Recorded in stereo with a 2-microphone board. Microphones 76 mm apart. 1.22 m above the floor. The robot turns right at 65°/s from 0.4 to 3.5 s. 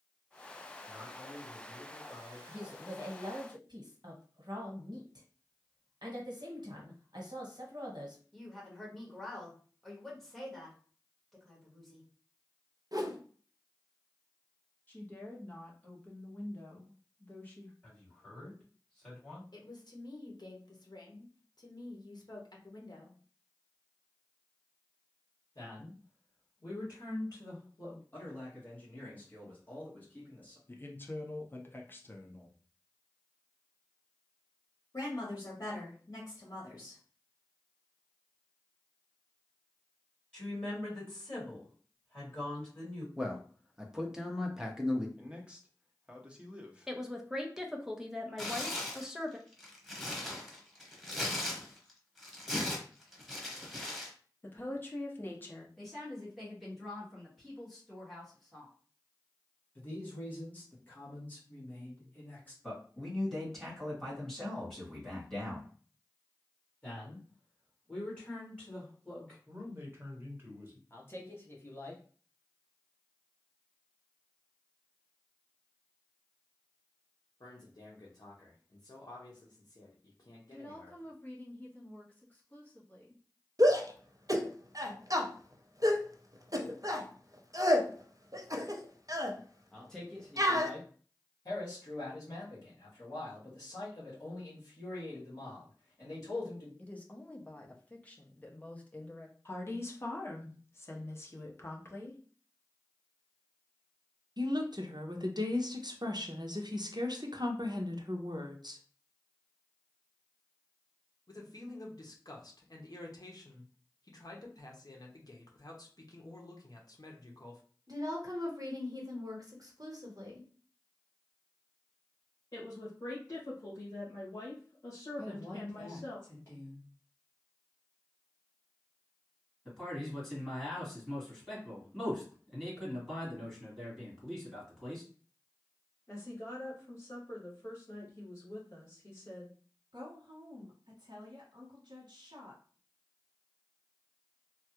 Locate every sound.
0.8 s a man speaking: 25° right, 1.9 m; by 2.4 s 70° left, 1.9 m
2.5 s a woman speaking: 175° right, 1.2 m; by 8.2 s 110° right, 1.2 m
8.3 s a woman speaking: 5° left (ahead or behind), 1.6 m
12.9 s a whoosh: 55° right (ahead or behind), 0.5 m
14.9 s a woman speaking: 25° left (ahead or behind), 1.1 m
17.8 s a man speaking: 15° left (ahead or behind), 2.5 m
19.5 s a woman speaking: 60° left (ahead or behind), 0.9 m
25.6 s a man speaking: 55° left (ahead or behind), 2 m
28.1 s a man speaking: 20° left (ahead or behind), 1.5 m
30.7 s a man speaking: 25° left (ahead or behind), 0.5 m
34.9 s a woman speaking: 45° left (ahead or behind), 1.8 m
40.3 s a woman speaking: 15° left (ahead or behind), 2.5 m
43.2 s a man speaking: 10° right (ahead or behind), 0.6 m
45.2 s a man speaking: 15° right (ahead or behind), 0.6 m
46.9 s a woman speaking: 5° right (ahead or behind), 0.7 m
48.4 s tearing paper: centre (ahead or behind), 0.8 m
54.4 s a woman speaking: 25° left (ahead or behind), 0.7 m
55.8 s a woman speaking: centre (ahead or behind), 1.8 m
59.8 s a man speaking: 25° left (ahead or behind), 1.3 m
62.6 s a man speaking: 5° left (ahead or behind), 1.9 m
66.8 s a man speaking: 15° left (ahead or behind), 2.0 m
69.5 s a man speaking: 30° right (ahead or behind), 1.2 m
70.9 s a man speaking: 30° left (ahead or behind), 1.0 m
77.4 s a man speaking: 55° left (ahead or behind), 0.8 m
80.5 s a woman speaking: 25° left (ahead or behind), 1.3 m
83.6 s a shout: 50° right (ahead or behind), 0.5 m
89.7 s a man speaking: 5° left (ahead or behind), 0.7 m
91.5 s a man speaking: 50° left (ahead or behind), 2 m
96.8 s a woman speaking: 20° left (ahead or behind), 0.7 m
99.5 s a woman speaking: 35° left (ahead or behind), 0.7 m
104.4 s a woman speaking: 65° right (ahead or behind), 0.6 m
111.3 s a man speaking: 55° left (ahead or behind), 0.9 m
117.9 s a woman speaking: 55° right (ahead or behind), 1.1 m
122.5 s a woman speaking: 45° left (ahead or behind), 1.6 m
125.2 s a woman speaking: 35° left (ahead or behind), 1.2 m
129.7 s a man speaking: 10° left (ahead or behind), 2 m
136.1 s a woman speaking: 35° left (ahead or behind), 1.8 m
139.9 s a woman speaking: 80° right, 1.0 m